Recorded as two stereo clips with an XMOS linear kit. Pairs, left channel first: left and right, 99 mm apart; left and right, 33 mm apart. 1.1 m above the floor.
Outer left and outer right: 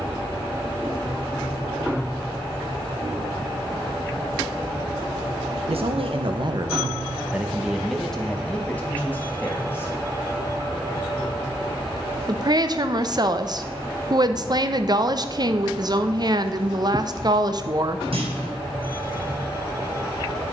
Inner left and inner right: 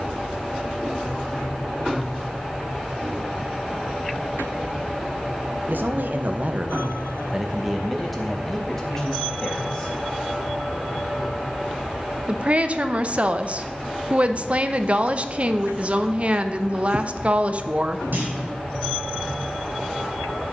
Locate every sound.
5.7 s a man speaking: 70° right (ahead or behind), 0.9 m; by 9.9 s 20° left (ahead or behind), 2 m
12.3 s a woman speaking: 45° right (ahead or behind), 0.6 m
18.1 s a clunk: 70° right (ahead or behind), 3.5 m